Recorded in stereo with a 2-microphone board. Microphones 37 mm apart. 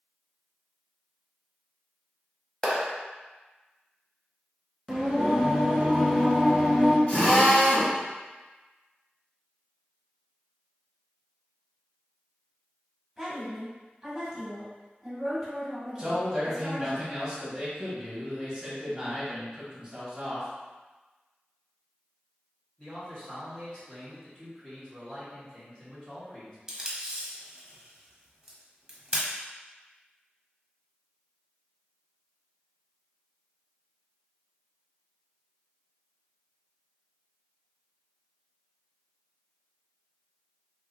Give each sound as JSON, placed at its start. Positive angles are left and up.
{"t": 2.6, "sound": "a clap", "side_deg": 20, "distance_m": 0.8}
{"t": 4.9, "sound": "singing", "side_deg": 0, "distance_m": 0.9}
{"t": 7.1, "sound": "a drill", "side_deg": 30, "distance_m": 1.1}
{"t": 13.2, "sound": "a woman speaking", "side_deg": 0, "distance_m": 1.5}
{"t": 16.0, "sound": "a man speaking", "side_deg": -15, "distance_m": 1.4}
{"t": 22.8, "sound": "a man speaking", "side_deg": 25, "distance_m": 1.2}
{"t": 26.7, "sound": "tape being pulled", "side_deg": -15, "distance_m": 0.8}